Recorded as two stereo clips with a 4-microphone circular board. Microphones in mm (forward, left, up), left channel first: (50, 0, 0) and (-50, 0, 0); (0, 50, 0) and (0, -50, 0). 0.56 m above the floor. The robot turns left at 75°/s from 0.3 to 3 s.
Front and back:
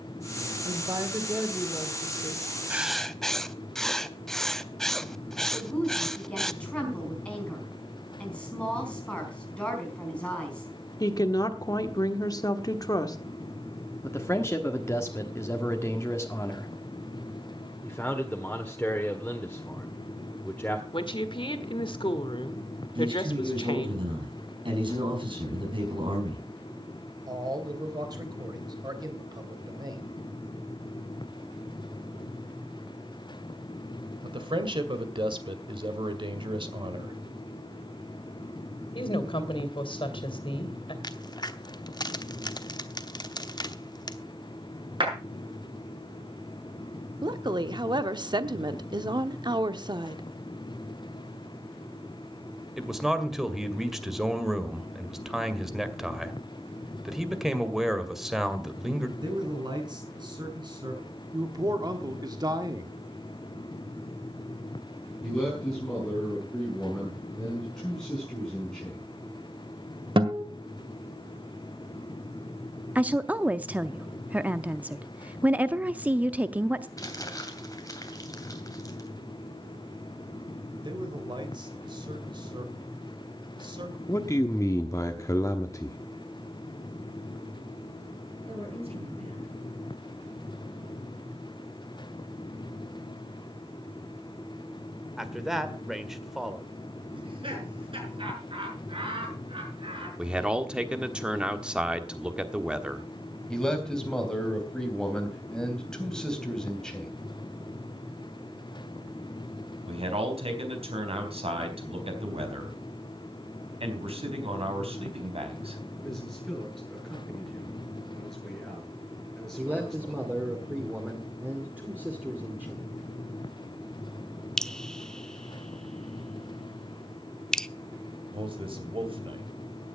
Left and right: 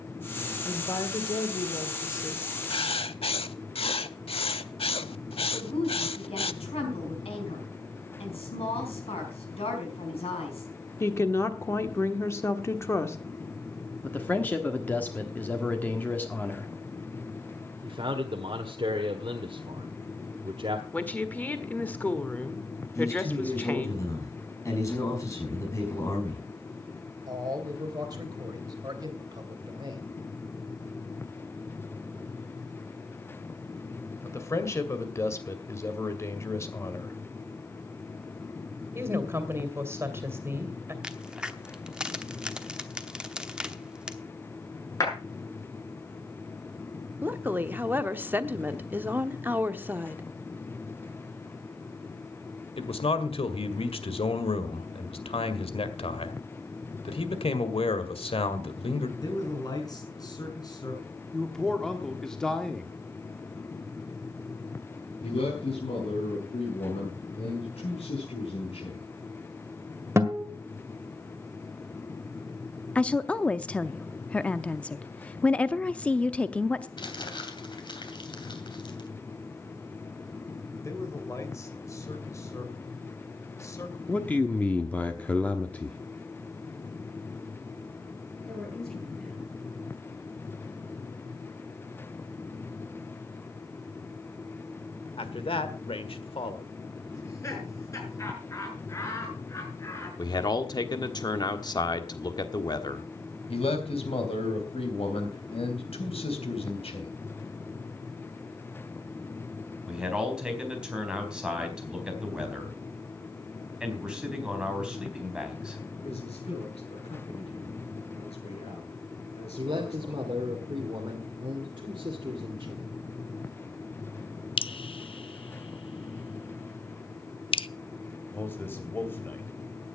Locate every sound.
0.7 s a woman speaking: 155° left, 1.9 m; by 2.4 s 20° left, 1.9 m
2.7 s writing: 110° left, 0.7 m; by 6.5 s 85° left, 0.7 m
5.5 s a woman speaking: 80° left, 5 m
11.0 s a woman speaking: 35° left, 1.3 m
14.0 s a man speaking: 35° left, 1.5 m
17.8 s a man speaking: 70° right, 1.3 m
20.9 s a woman speaking: 20° left, 1.6 m
22.9 s a man speaking: 150° left, 5.5 m
27.3 s a man speaking: 135° right, 3 m
34.2 s a man speaking: 150° left, 2 m
39.0 s a woman speaking: 25° right, 2.5 m
41.0 s a crack: 15° right, 1.0 m
45.0 s a clap: 145° left, 7 m
47.2 s a woman speaking: 155° right, 1.0 m
52.8 s a man speaking: 95° left, 2.0 m
59.2 s a man speaking: 140° left, 6.5 m
61.3 s a man speaking: 170° left, 1.3 m
65.2 s a man speaking: 85° left, 5.5 m
70.2 s a guitar: 150° right, 1.8 m
73.0 s a woman speaking: 140° left, 0.6 m
77.0 s crumpling: 50° left, 2.5 m
80.8 s a man speaking: 145° left, 3 m
84.1 s a man speaking: 25° left, 1.0 m
88.5 s a woman speaking: 175° left, 9 m
95.2 s a man speaking: 95° left, 1.6 m
97.1 s laughter: 150° left, 6.5 m
100.2 s a man speaking: 100° left, 1.5 m
103.5 s a man speaking: 85° left, 3.5 m
109.9 s a man speaking: 170° right, 4 m
116.0 s a man speaking: 85° left, 8.5 m
119.6 s a man speaking: 110° right, 2 m
124.6 s dripping: 80° left, 0.6 m
128.3 s a man speaking: 155° left, 2.5 m